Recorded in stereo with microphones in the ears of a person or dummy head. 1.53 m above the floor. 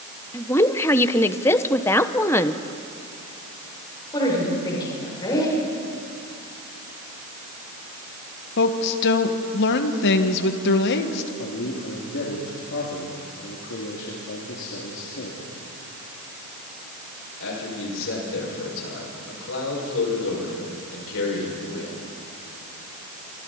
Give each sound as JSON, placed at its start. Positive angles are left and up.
{"t": 0.3, "sound": "a woman speaking", "side_deg": 15, "distance_m": 0.8}
{"t": 4.1, "sound": "a woman speaking", "side_deg": 25, "distance_m": 6.0}
{"t": 8.6, "sound": "a woman speaking", "side_deg": 65, "distance_m": 1.6}
{"t": 11.4, "sound": "a man speaking", "side_deg": 65, "distance_m": 2.5}
{"t": 17.4, "sound": "a man speaking", "side_deg": 75, "distance_m": 6.0}